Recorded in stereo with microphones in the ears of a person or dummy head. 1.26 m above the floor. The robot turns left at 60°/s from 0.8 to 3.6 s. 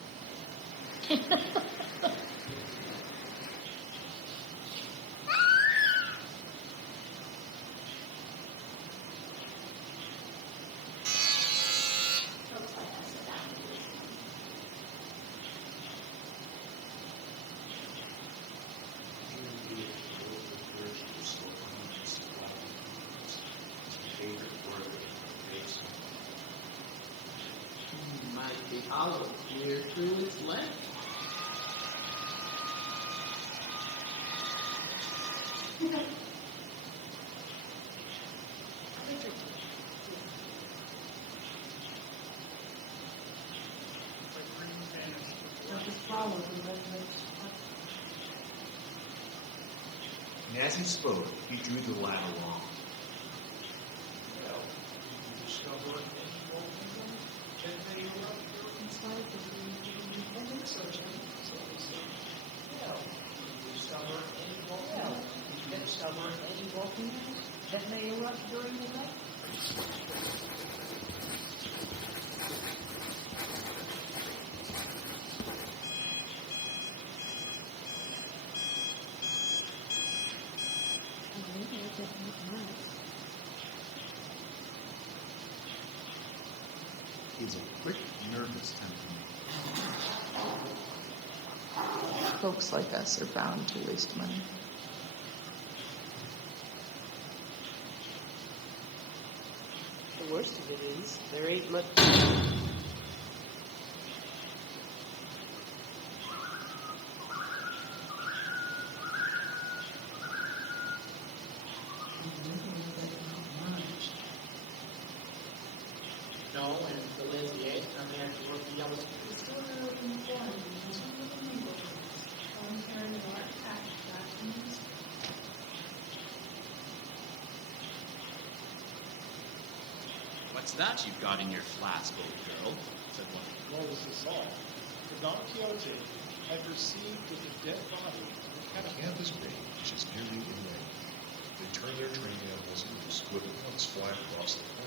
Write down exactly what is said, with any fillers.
Hollow clear through its length. And as he spoke, he drew the lad along. Well, did you discover any more kingdom that they were inside the independence or so well, did you discover any volcanoes? Did you discover any volcanoes that may erupt during the night? He's a quick, nervous temperament. Folks like us are bound to waste money. The worst of it is, there ain't much. No, and the lazy egg, I mean, I have to work the yellow. It's still a little informed. It's still a little informed. I'm carrying a large package of documents. What's that you've got in your flask, old girl? Said one. What was this all? For Don Quixote had received with the dead body of the campus bay, which is nearly in length. They turn their trained animals loose, who at once fly across the plain.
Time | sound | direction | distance
1.0 | a giggle | centre (ahead or behind) | 0.8 m
2.5 | tearing paper | 10° left (ahead or behind) | 0.8 m
5.3 | a baby crying | 45° left (ahead or behind) | 0.9 m
11.1 | a buzzer | 55° right (ahead or behind) | 4.5 m
12.5 | a woman speaking | 20° right (ahead or behind) | 3.5 m
19.3 | a man speaking | 50° right (ahead or behind) | 3.5 m
27.9 | a woman speaking | 65° left (ahead or behind) | 1.0 m
30.8 | a hair dryer | 10° left (ahead or behind) | 1.9 m
35.8 | a giggle | 60° left (ahead or behind) | 4.5 m
39.0 | a woman speaking | 60° right (ahead or behind) | 1.6 m
44.3 | a man speaking | 75° left (ahead or behind) | 1.6 m
45.7 | a woman speaking | 10° left (ahead or behind) | 3 m
50.5 | a man speaking | 50° left (ahead or behind) | 1.6 m
54.2 | a man speaking | 55° right (ahead or behind) | 3.5 m
58.8 | a woman speaking | 45° right (ahead or behind) | 1.9 m
60.3 | a woman speaking | centre (ahead or behind) | 4 m
62.6 | a man speaking | 15° right (ahead or behind) | 5 m
64.8 | a man speaking | 20° right (ahead or behind) | 1.8 m
69.4 | writing | 20° left (ahead or behind) | 0.7 m
75.8 | an alarm clock | 45° left (ahead or behind) | 2.5 m
81.3 | a woman speaking | 15° left (ahead or behind) | 0.6 m
87.4 | a man speaking | 75° left (ahead or behind) | 0.9 m
89.5 | a zipper | 30° right (ahead or behind) | 3 m
92.4 | a woman speaking | 20° right (ahead or behind) | 1.0 m
96.1 | a whoosh | 80° left | 2.0 m
100.2 | a woman speaking | 15° right (ahead or behind) | 0.9 m
102.0 | a door slam | 30° left (ahead or behind) | 1.9 m
106.2 | a bird | 85° left | 2.5 m
112.2 | a woman speaking | 75° right (ahead or behind) | 1.9 m
116.5 | a man speaking | 60° right (ahead or behind) | 4.5 m
119.2 | a woman speaking | 65° left (ahead or behind) | 5.5 m
125.2 | a gunshot | 40° right (ahead or behind) | 0.7 m
130.5 | a man speaking | 60° right (ahead or behind) | 0.9 m
133.7 | a man speaking | 50° right (ahead or behind) | 1.2 m
138.7 | a man speaking | 55° right (ahead or behind) | 1.6 m